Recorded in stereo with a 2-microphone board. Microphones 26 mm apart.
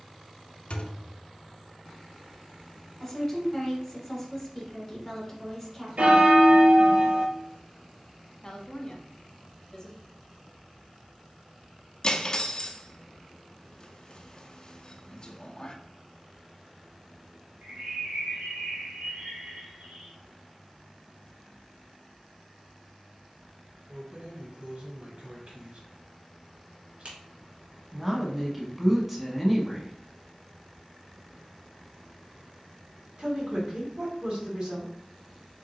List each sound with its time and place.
0.7 s a thud: 55° left (ahead or behind), 0.6 m
3.0 s a woman speaking: 5° right (ahead or behind), 2.5 m
6.0 s a bell: 80° right, 1.1 m
8.4 s a woman speaking: 25° left (ahead or behind), 1.3 m
12.0 s cutlery clinking: 35° left (ahead or behind), 0.7 m
17.6 s a bird: 75° right (ahead or behind), 1.8 m
23.9 s keys jangling: 50° right (ahead or behind), 1.7 m
27.9 s a woman speaking: 10° right (ahead or behind), 1.3 m
33.2 s a woman speaking: 40° right (ahead or behind), 1.9 m